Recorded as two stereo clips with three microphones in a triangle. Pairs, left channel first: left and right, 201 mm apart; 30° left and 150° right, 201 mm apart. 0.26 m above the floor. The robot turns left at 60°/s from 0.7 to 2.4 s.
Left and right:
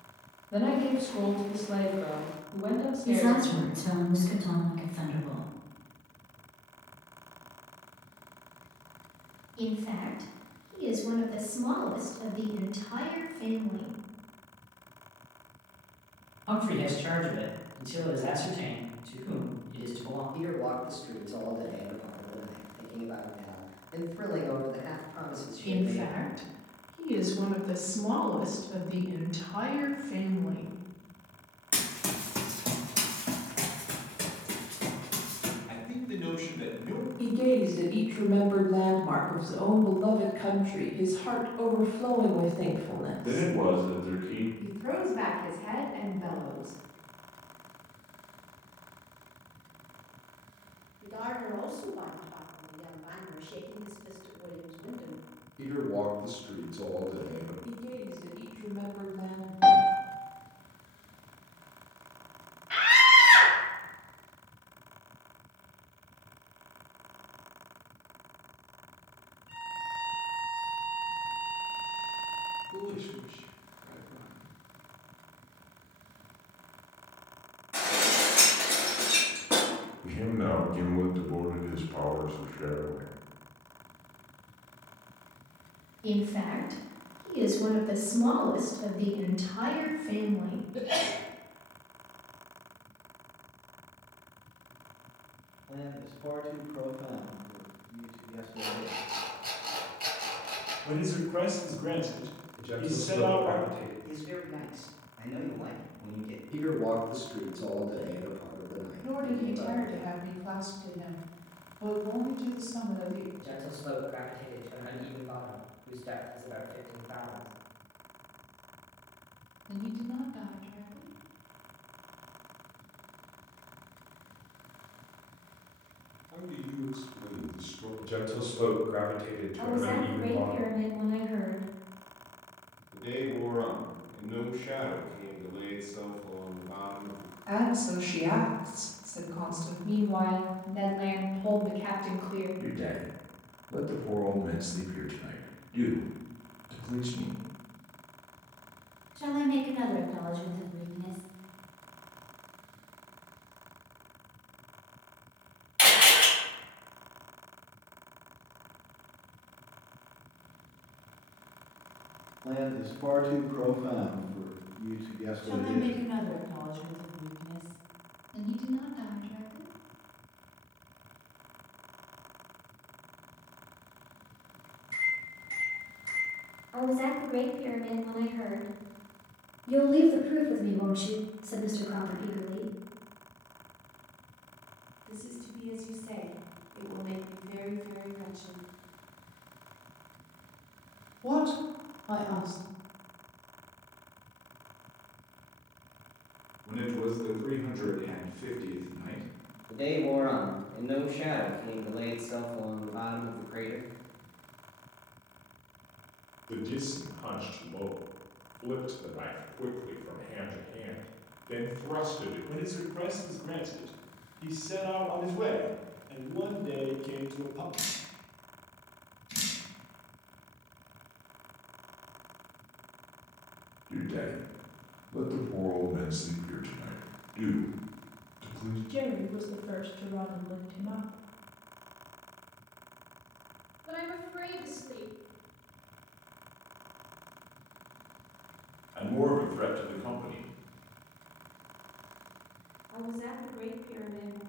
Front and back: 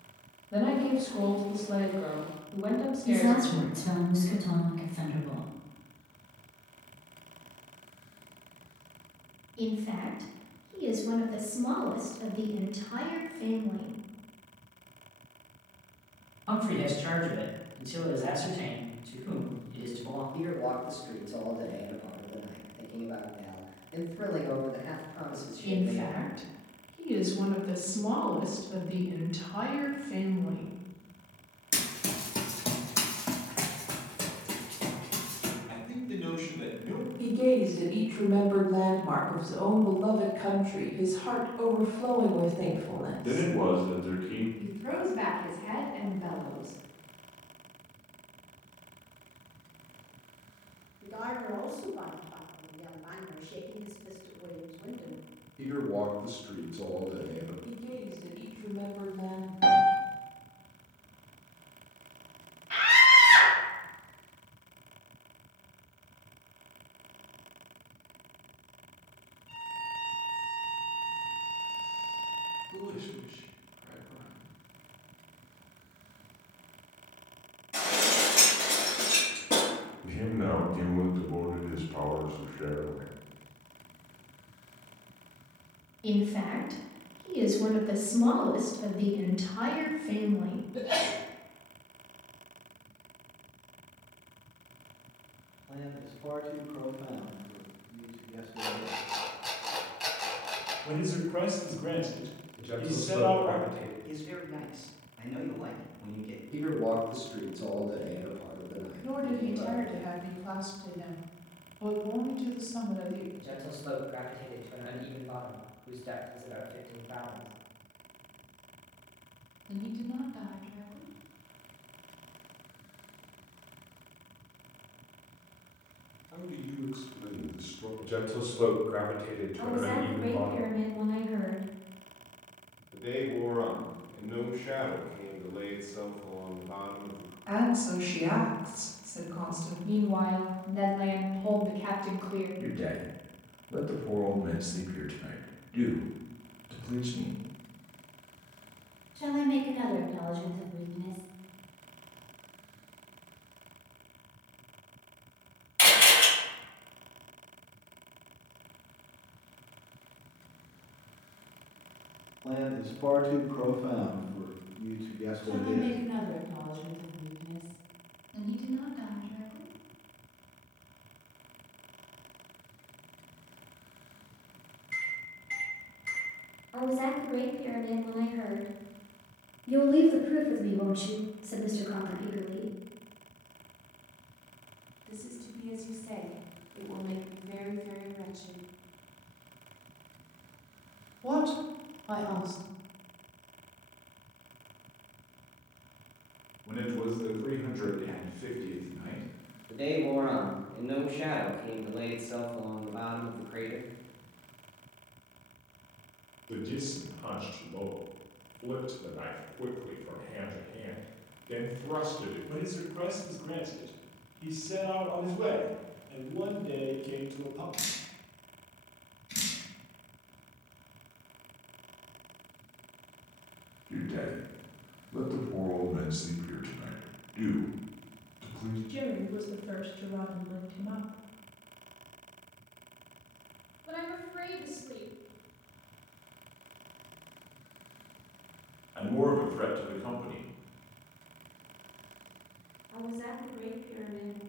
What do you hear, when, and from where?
0.5 s a woman speaking: 45° left, 1.0 m; by 3.7 s 55° right, 1.0 m
3.0 s a woman speaking: 10° right, 1.9 m
9.6 s a woman speaking: 155° right, 1.9 m
16.5 s a man speaking: 110° right, 1.9 m
20.3 s a man speaking: 5° right, 1.6 m
25.6 s a woman speaking: 35° right, 1.0 m
31.7 s running footsteps: 10° left, 0.9 m; by 35.5 s 100° right, 1.9 m
35.7 s a man speaking: 25° left, 1.8 m
37.2 s a woman speaking: 155° left, 1.1 m
43.2 s a man speaking: 20° right, 1.7 m
44.6 s a woman speaking: 15° left, 1.9 m
51.0 s a woman speaking: 90° right, 1.2 m
55.6 s a man speaking: 85° right, 0.9 m
57.6 s a woman speaking: 20° left, 1.6 m
59.6 s a piano: 175° right, 0.7 m
62.7 s a scream: 170° right, 1.9 m
69.5 s a violin: 10° right, 0.9 m
72.7 s a woman speaking: 65° right, 1.9 m
77.7 s dishes clattering: 10° right, 1.5 m
80.0 s a man speaking: 175° left, 0.9 m
86.0 s a woman speaking: 45° right, 1.2 m
90.7 s a sneeze: 100° right, 1.1 m
95.7 s a man speaking: 140° left, 1.1 m
98.6 s an alarm clock: 60° right, 0.6 m
100.8 s a man speaking: 35° right, 1.0 m
102.6 s a man speaking: 70° right, 1.8 m
104.0 s a man speaking: 50° right, 1.3 m
106.5 s a man speaking: 10° left, 1.5 m
109.0 s a woman speaking: 45° right, 1.1 m
113.4 s a man speaking: 140° right, 1.0 m
119.7 s a woman speaking: 155° left, 1.3 m
126.3 s a man speaking: 35° right, 1.4 m
128.0 s a man speaking: 85° left, 0.9 m
129.6 s a woman speaking: 155° right, 1.9 m
132.9 s a man speaking: 90° left, 1.2 m
137.5 s a woman speaking: 80° right, 1.0 m
139.8 s a woman speaking: 165° left, 1.2 m
142.6 s a man speaking: 70° right, 1.0 m
149.2 s a woman speaking: 15° right, 1.3 m
155.8 s a camera shutter: 25° right, 1.4 m
162.4 s a man speaking: 40° right, 1.9 m
165.4 s a woman speaking: 175° left, 1.9 m
168.3 s a woman speaking: 65° left, 1.6 m
174.9 s a microwave: 50° right, 1.0 m
176.7 s a woman speaking: 20° left, 1.0 m
179.7 s a woman speaking: 40° left, 1.3 m
185.1 s a woman speaking: 90° right, 1.2 m
191.2 s a woman speaking: 120° left, 1.1 m
196.7 s a man speaking: 50° right, 1.5 m
199.7 s a man speaking: 140° left, 1.2 m
206.5 s a man speaking: 145° right, 1.7 m
212.5 s a man speaking: 175° left, 1.4 m
217.7 s dripping: 35° left, 0.8 m
223.9 s a man speaking: 55° right, 1.9 m
228.9 s a woman speaking: 40° left, 1.6 m
233.9 s a woman speaking: 35° right, 1.3 m
238.9 s a man speaking: 45° right, 1.1 m
242.9 s a woman speaking: 130° right, 1.8 m